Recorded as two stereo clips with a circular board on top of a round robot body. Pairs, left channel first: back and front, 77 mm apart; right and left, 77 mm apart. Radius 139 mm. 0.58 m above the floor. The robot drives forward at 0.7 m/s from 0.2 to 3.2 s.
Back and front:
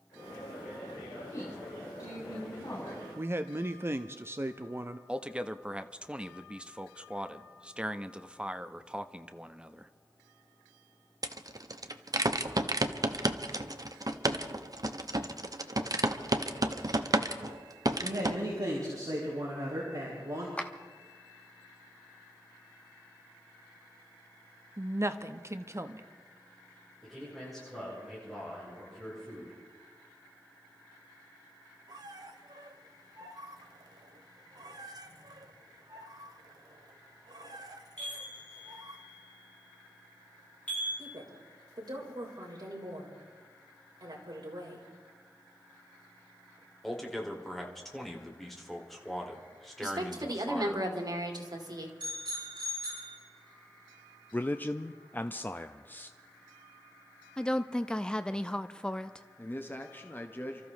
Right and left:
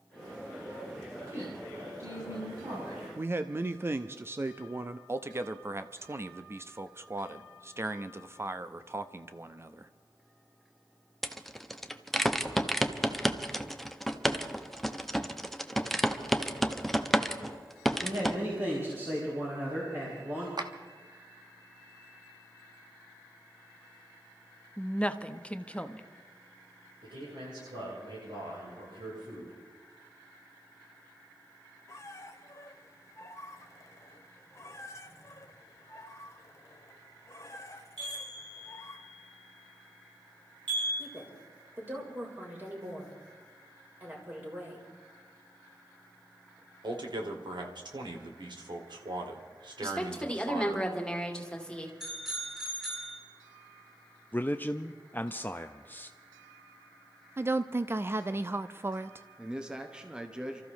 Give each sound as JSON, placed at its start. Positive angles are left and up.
{"t": 1.3, "sound": "a woman speaking", "azimuth_deg": 140, "distance_m": 6.5}
{"t": 3.1, "sound": "a man speaking", "azimuth_deg": 40, "distance_m": 0.7}
{"t": 5.1, "sound": "a man speaking", "azimuth_deg": 70, "distance_m": 0.9}
{"t": 11.2, "sound": "a rattle", "azimuth_deg": -5, "distance_m": 1.0}
{"t": 18.0, "sound": "a man speaking", "azimuth_deg": 30, "distance_m": 4.0}
{"t": 20.6, "sound": "a clap", "azimuth_deg": 110, "distance_m": 1.1}
{"t": 24.8, "sound": "a woman speaking", "azimuth_deg": -25, "distance_m": 0.9}
{"t": 27.0, "sound": "a man speaking", "azimuth_deg": 90, "distance_m": 9.5}
{"t": 31.9, "sound": "a squeak", "azimuth_deg": -35, "distance_m": 0.7}
{"t": 38.0, "sound": "a chime", "azimuth_deg": 105, "distance_m": 7.5}
{"t": 41.0, "sound": "a woman speaking", "azimuth_deg": 25, "distance_m": 3.5}
{"t": 46.8, "sound": "a man speaking", "azimuth_deg": 95, "distance_m": 2.5}
{"t": 49.8, "sound": "a woman speaking", "azimuth_deg": -10, "distance_m": 2.5}
{"t": 52.0, "sound": "a bicycle bell", "azimuth_deg": 5, "distance_m": 6.0}
{"t": 54.3, "sound": "a man speaking", "azimuth_deg": -135, "distance_m": 0.7}
{"t": 57.4, "sound": "a woman speaking", "azimuth_deg": 110, "distance_m": 0.6}
{"t": 59.4, "sound": "a man speaking", "azimuth_deg": 155, "distance_m": 1.4}